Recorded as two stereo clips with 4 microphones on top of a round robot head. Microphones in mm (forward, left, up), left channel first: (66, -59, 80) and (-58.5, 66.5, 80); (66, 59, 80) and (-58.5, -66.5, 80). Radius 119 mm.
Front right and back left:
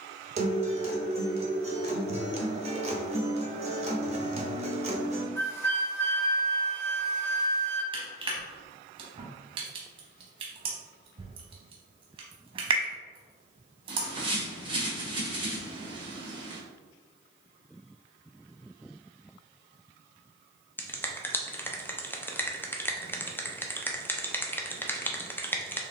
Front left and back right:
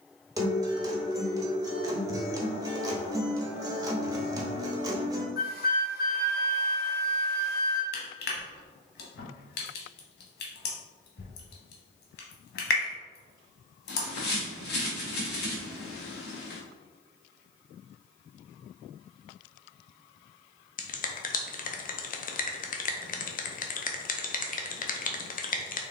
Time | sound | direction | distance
0.4 | a guitar | 165° left | 1.0 m
5.4 | a flute | 30° left | 1.0 m
7.9 | crushing | 75° left | 0.7 m
13.9 | a bird | 70° left | 1.5 m
20.8 | a finger snap | 30° left | 0.7 m